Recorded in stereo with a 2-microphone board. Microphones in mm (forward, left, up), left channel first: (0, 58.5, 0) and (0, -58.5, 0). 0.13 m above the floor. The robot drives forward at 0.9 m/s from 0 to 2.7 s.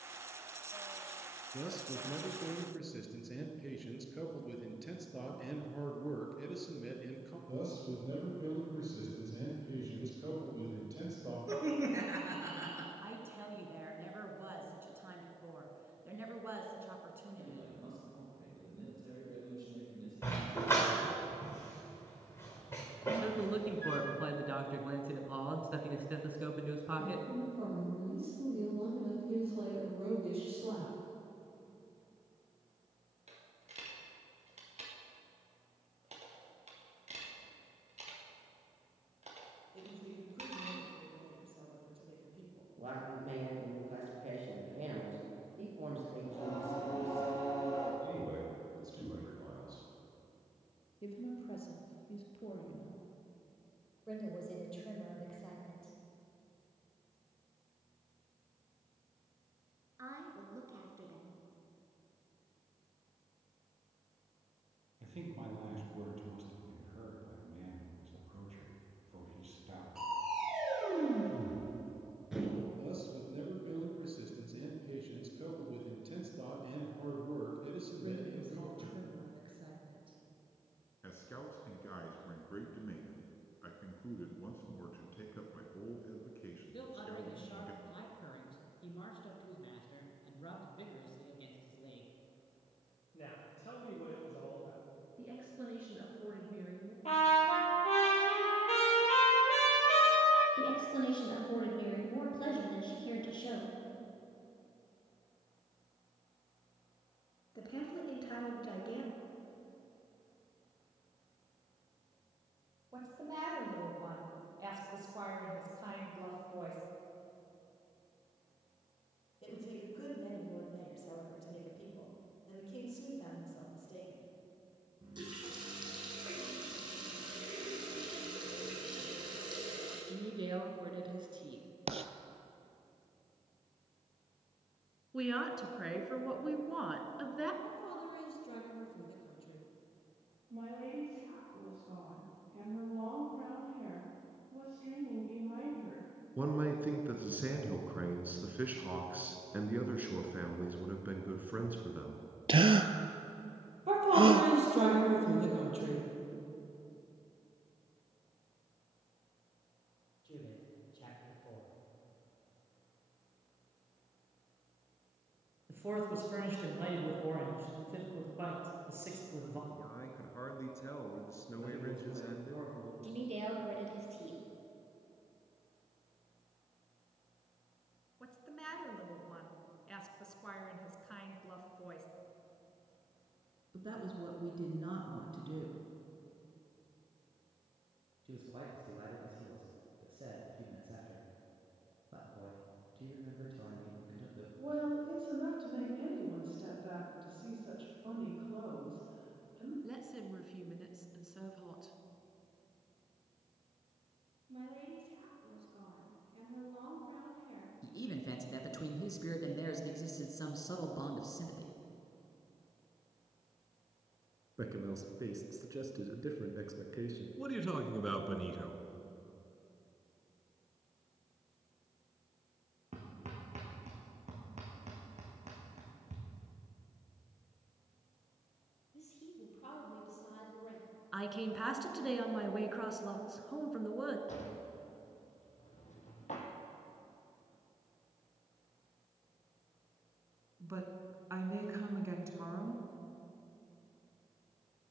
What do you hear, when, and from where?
1.5 s a man speaking: centre (ahead or behind), 1.1 m
7.5 s a man speaking: 30° right (ahead or behind), 4 m
11.5 s laughter: 25° right (ahead or behind), 2 m
13.0 s a woman speaking: 20° right (ahead or behind), 1.6 m
17.4 s a man speaking: 30° right (ahead or behind), 4 m
20.2 s a dog barking: 20° left (ahead or behind), 3.5 m
23.1 s a man speaking: 15° right (ahead or behind), 1.2 m
27.0 s a woman speaking: 55° right (ahead or behind), 5.5 m
33.3 s a dropped coin: 65° right (ahead or behind), 3 m
39.7 s a woman speaking: 50° right (ahead or behind), 4 m
42.8 s a man speaking: 70° right (ahead or behind), 4 m
46.2 s singing: 25° left (ahead or behind), 3 m
48.0 s a man speaking: 30° right (ahead or behind), 4 m
51.0 s a woman speaking: 55° left (ahead or behind), 2 m
54.1 s a woman speaking: 5° left (ahead or behind), 3.5 m
60.0 s a woman speaking: 25° right (ahead or behind), 1.9 m
65.0 s a man speaking: 65° right (ahead or behind), 3.5 m
70.0 s crushing: 5° right (ahead or behind), 1.7 m
72.8 s a man speaking: 55° right (ahead or behind), 2.5 m
78.0 s a woman speaking: 50° right (ahead or behind), 1.6 m
81.0 s a man speaking: 20° left (ahead or behind), 1.4 m
86.7 s a man speaking: 45° left (ahead or behind), 1.8 m
93.1 s a woman speaking: 55° left (ahead or behind), 3.5 m
95.2 s a woman speaking: 15° right (ahead or behind), 2 m
97.0 s a trumpet: 65° left (ahead or behind), 3 m
100.6 s a woman speaking: 40° left (ahead or behind), 3 m
107.5 s a woman speaking: 35° left (ahead or behind), 2.5 m
112.9 s a woman speaking: 30° right (ahead or behind), 3.5 m
119.4 s a woman speaking: 50° left (ahead or behind), 4 m
125.0 s a running tap: 40° right (ahead or behind), 3.5 m
130.1 s a woman speaking: 40° right (ahead or behind), 1.5 m
131.9 s writing: 60° right (ahead or behind), 0.6 m
135.1 s a woman speaking: 5° right (ahead or behind), 1.2 m
137.6 s a woman speaking: 50° left (ahead or behind), 2 m
140.5 s a woman speaking: 60° right (ahead or behind), 2.5 m
146.4 s a man speaking: 15° right (ahead or behind), 1.3 m
152.5 s a gasp: 50° right (ahead or behind), 0.6 m
153.9 s a woman speaking: 65° right (ahead or behind), 3 m
160.2 s a man speaking: 40° left (ahead or behind), 4.5 m
165.7 s a man speaking: 20° right (ahead or behind), 3 m
169.7 s a man speaking: 25° left (ahead or behind), 1.2 m
171.6 s a man speaking: 45° right (ahead or behind), 1.9 m
173.0 s a woman speaking: 65° right (ahead or behind), 3 m
178.2 s a woman speaking: 5° left (ahead or behind), 1.5 m
183.7 s a woman speaking: 40° right (ahead or behind), 1.6 m
188.2 s a man speaking: 50° right (ahead or behind), 1.9 m
194.6 s a woman speaking: 45° right (ahead or behind), 4 m
199.8 s a woman speaking: 5° right (ahead or behind), 1.1 m
204.5 s a woman speaking: 55° right (ahead or behind), 2 m
207.8 s a man speaking: 30° left (ahead or behind), 1.2 m
214.6 s a man speaking: 30° right (ahead or behind), 1.2 m
217.4 s a man speaking: 5° left (ahead or behind), 1.1 m
222.9 s hammering: 70° right (ahead or behind), 2.5 m
228.9 s a woman speaking: 70° left (ahead or behind), 3 m
231.1 s a woman speaking: centre (ahead or behind), 1.2 m
234.3 s a drawer: 75° left (ahead or behind), 1.9 m
240.6 s a woman speaking: 25° right (ahead or behind), 1.3 m